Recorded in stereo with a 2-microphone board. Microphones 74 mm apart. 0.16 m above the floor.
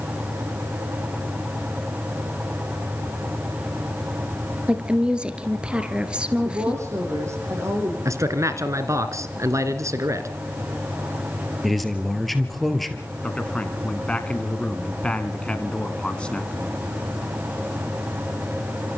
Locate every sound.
4.7 s a woman speaking: 15° right (ahead or behind), 2.5 m
6.5 s a woman speaking: 40° right (ahead or behind), 9.5 m
8.1 s a man speaking: 40° right (ahead or behind), 2.5 m
11.6 s a man speaking: centre (ahead or behind), 3 m
13.2 s a man speaking: 15° left (ahead or behind), 1.7 m